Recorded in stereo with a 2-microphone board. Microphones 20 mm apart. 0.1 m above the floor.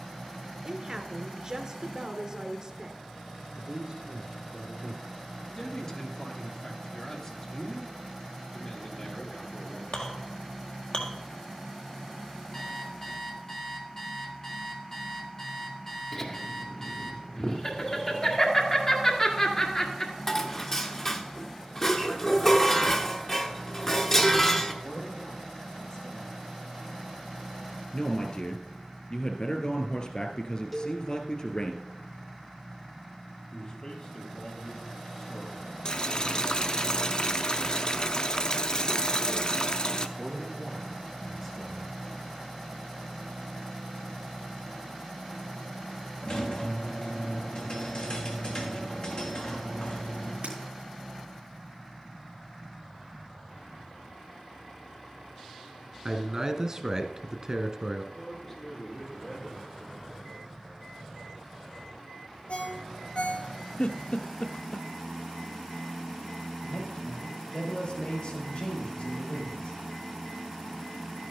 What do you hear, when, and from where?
0.7 s a woman speaking: 25° right (ahead or behind), 1.2 m
3.6 s a man speaking: 30° right (ahead or behind), 1.4 m
5.5 s a man speaking: 40° left (ahead or behind), 2.5 m
9.9 s a clink: 55° left (ahead or behind), 1.8 m
12.5 s an alarm clock: 25° left (ahead or behind), 1.9 m
16.1 s laughter: 30° left (ahead or behind), 1.8 m
20.3 s dishes clattering: 20° left (ahead or behind), 1.0 m
24.8 s a man speaking: 45° left (ahead or behind), 5.5 m
27.9 s a man speaking: 40° left (ahead or behind), 2 m
30.7 s a cowbell: 10° left (ahead or behind), 2 m
33.5 s a man speaking: 45° left (ahead or behind), 4 m
35.9 s boiling: 45° left (ahead or behind), 0.7 m
40.2 s a man speaking: 15° left (ahead or behind), 6 m
46.2 s a squeak: 50° left (ahead or behind), 1.9 m
50.4 s breaking glass: 75° right (ahead or behind), 4 m
56.0 s a man speaking: 25° right (ahead or behind), 1.2 m
58.1 s a man speaking: 25° left (ahead or behind), 4 m
62.5 s a ringtone: 75° left (ahead or behind), 2.5 m
63.8 s a giggle: 60° left (ahead or behind), 0.6 m
66.6 s a man speaking: 75° left (ahead or behind), 5 m